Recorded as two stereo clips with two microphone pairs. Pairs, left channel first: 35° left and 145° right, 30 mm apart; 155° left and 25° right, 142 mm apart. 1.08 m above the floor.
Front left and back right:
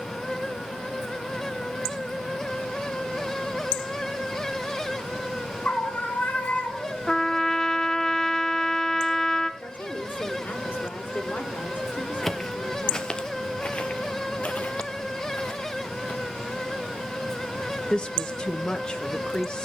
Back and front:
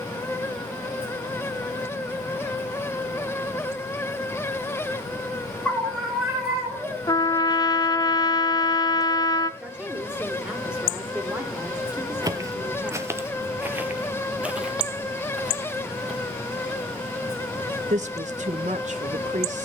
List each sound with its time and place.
5.7 s a scream: 70° left, 3 m; by 7.0 s 55° left, 4 m
7.1 s a trumpet: 105° left, 0.9 m
9.6 s a woman speaking: 60° left, 3.5 m
12.2 s footsteps: 40° right, 1.1 m; by 16.2 s 65° left, 2.5 m
17.9 s a woman speaking: 20° right, 1.2 m